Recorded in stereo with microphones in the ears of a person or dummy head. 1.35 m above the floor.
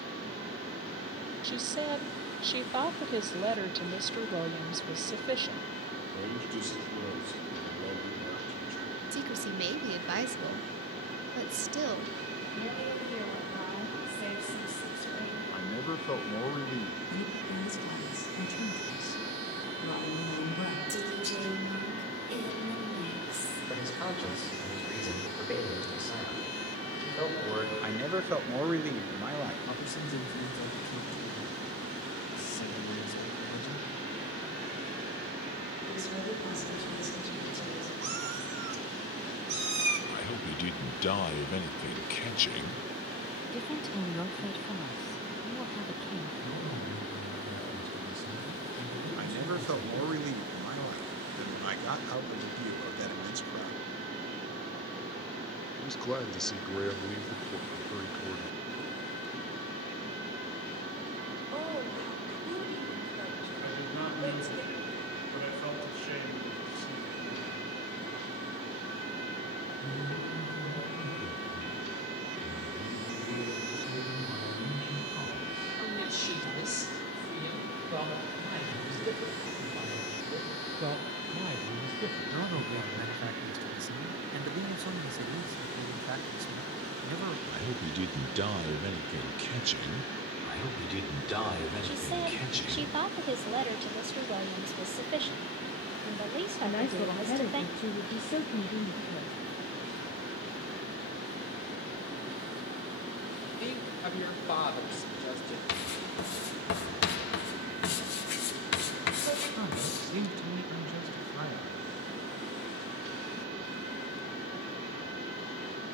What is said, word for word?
She said she thought that his letter to Mister Williams was sufficient. Well, it was just his words. Secrecy may be advisable, but still. Nearly a year went by, save some six or eight. I never felt more relieved. Eight past eyes and turned to us, drawing a long breath. D J Mark in the mix. But his conscience and his reason forbade him to be silent. He felt bored. I never felt more relieved in my life. Oppositions and things like the truth. Seven years old religion. It was really possible to listen to his Jesus. I hope he didn't die of anything catching. Different in your fate from us. You will have a king. I never felt more relieved in my life than when I got out of the view of that immense crowd. I was glad to see Graham leave the court very cordial. Oh, how could you encourage her? I did not mean to, but I felt ashamed of deceiving you. Well, my view is different. Well, my view is different. There are no great manufacturers to listen, and to be in so many cities, including factories, never. I hope he didn't die of anything catching. I hope he didn't die of anything she said catching. She thought that his letter to Mister Williams was sufficient, and the least I could do was to thank you would be so convenient. Think of your father, suggested. Seems to me unjustifiable.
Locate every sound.
1.4 s a woman speaking: 25° right (ahead or behind), 0.7 m
6.1 s a man speaking: 40° right (ahead or behind), 2.5 m
9.1 s a woman speaking: 70° right (ahead or behind), 0.7 m
12.5 s a woman speaking: 35° right (ahead or behind), 6 m
15.5 s a man speaking: 25° left (ahead or behind), 1.0 m
17.1 s a woman speaking: 85° left, 1.8 m
20.9 s a woman speaking: 35° right (ahead or behind), 4 m
23.7 s a man speaking: 5° right (ahead or behind), 6.5 m
27.8 s a man speaking: 15° right (ahead or behind), 1.3 m
29.7 s a man speaking: 85° left, 2.5 m
35.9 s a woman speaking: 70° right (ahead or behind), 9 m
38.0 s a cat meowing: 60° right (ahead or behind), 2.5 m
40.1 s a man speaking: 45° left (ahead or behind), 0.7 m
43.5 s a woman speaking: centre (ahead or behind), 0.6 m
46.4 s a man speaking: 80° right, 5.5 m
49.2 s a man speaking: 80° right, 1.0 m
55.8 s a man speaking: centre (ahead or behind), 0.5 m
61.5 s a woman speaking: 40° right (ahead or behind), 6 m
63.6 s a man speaking: 65° right (ahead or behind), 4.5 m
69.8 s a man speaking: 10° right (ahead or behind), 8.5 m
75.8 s a woman speaking: 15° right (ahead or behind), 4.5 m
77.9 s a man speaking: 45° right (ahead or behind), 6 m
80.8 s a man speaking: 25° right (ahead or behind), 1.1 m
82.3 s a man speaking: 65° right (ahead or behind), 0.6 m
87.5 s a man speaking: 35° right (ahead or behind), 0.5 m
90.4 s a man speaking: centre (ahead or behind), 3 m
91.8 s a woman speaking: 30° right (ahead or behind), 0.9 m
96.6 s a woman speaking: 40° left (ahead or behind), 1.0 m
103.6 s a woman speaking: 40° left (ahead or behind), 2 m
105.7 s writing: 60° left (ahead or behind), 1.4 m
109.2 s a man speaking: 80° right, 1.7 m